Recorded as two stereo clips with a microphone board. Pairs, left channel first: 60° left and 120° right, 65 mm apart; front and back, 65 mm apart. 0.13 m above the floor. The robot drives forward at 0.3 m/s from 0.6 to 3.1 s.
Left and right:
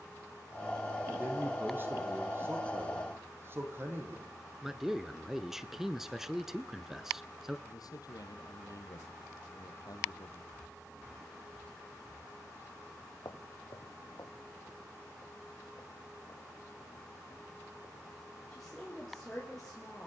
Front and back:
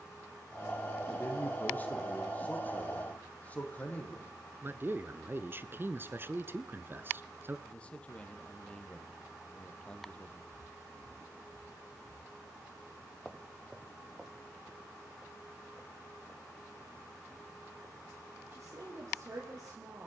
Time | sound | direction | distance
1.1 | a man speaking | 60° right | 6 m
4.6 | a man speaking | 160° left | 1.3 m
7.7 | a man speaking | 70° left | 3.5 m
10.5 | footsteps | 55° right | 10 m
13.2 | footsteps | 80° left | 1.1 m
18.5 | a woman speaking | 150° left | 6 m